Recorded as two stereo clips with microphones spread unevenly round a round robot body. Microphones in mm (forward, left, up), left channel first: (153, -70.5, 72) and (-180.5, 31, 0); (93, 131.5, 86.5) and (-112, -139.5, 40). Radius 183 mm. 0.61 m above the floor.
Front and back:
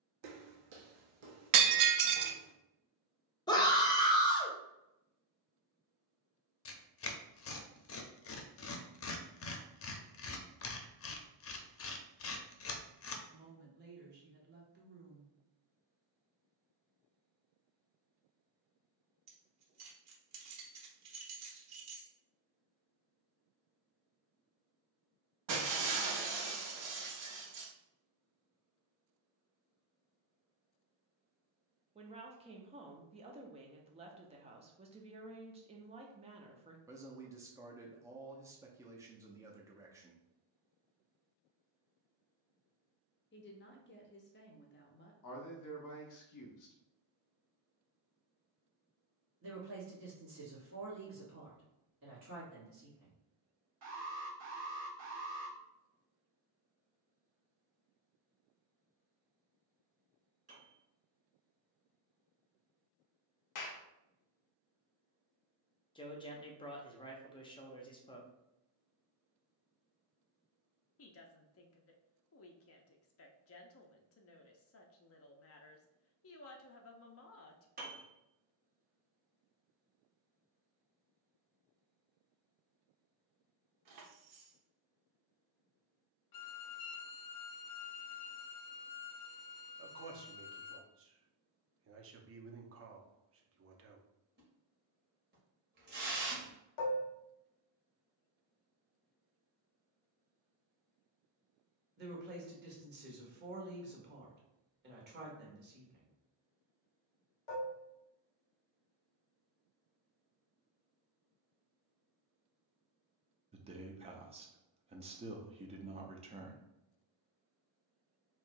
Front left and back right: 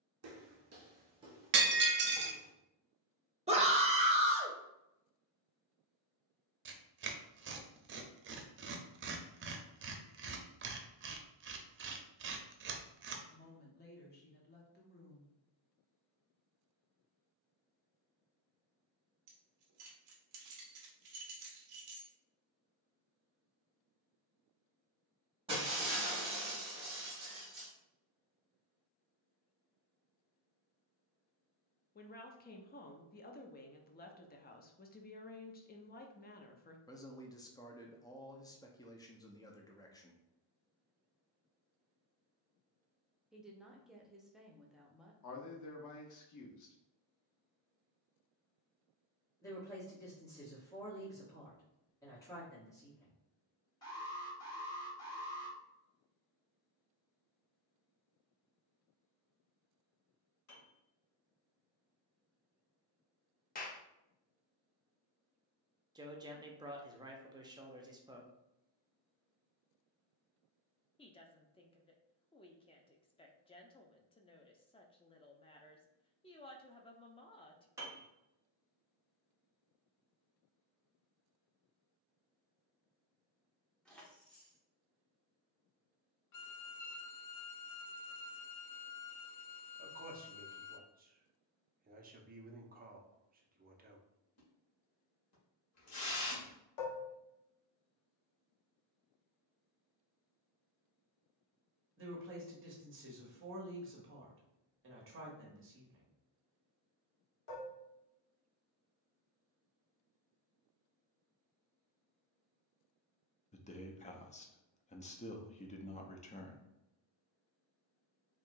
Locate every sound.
0.2 s footsteps: straight behind, 1.4 m; by 2.5 s 125° left, 1.7 m
1.5 s breaking glass: straight behind, 0.6 m
3.5 s a scream: 110° right, 0.9 m
6.7 s tearing paper: 75° right, 0.5 m
13.3 s a woman speaking: 115° left, 1.3 m
19.3 s keys jangling: 160° right, 1.1 m
25.5 s breaking glass: 160° left, 1.9 m
31.9 s a woman speaking: 115° left, 0.7 m
36.9 s a man speaking: 140° left, 0.6 m
43.3 s a woman speaking: 60° right, 0.7 m
45.2 s a man speaking: 20° left, 0.9 m
49.4 s a woman speaking: 140° left, 1.7 m
53.8 s an alarm: 135° left, 1.8 m
60.5 s a piano: 85° left, 1.4 m
63.5 s a clap: 10° right, 0.7 m
66.0 s a man speaking: 105° right, 0.7 m
71.0 s a woman speaking: 20° right, 0.6 m
77.8 s a piano: 170° left, 1.3 m
83.8 s keys jangling: 145° left, 1.1 m
86.3 s a violin: 15° left, 0.5 m
89.8 s a man speaking: 175° right, 0.8 m
94.4 s a splash: 100° left, 1.5 m
96.8 s dishes clattering: 20° left, 0.7 m
102.0 s a woman speaking: 160° right, 1.5 m
107.5 s dishes clattering: 10° left, 1.1 m
113.5 s a man speaking: 125° left, 0.6 m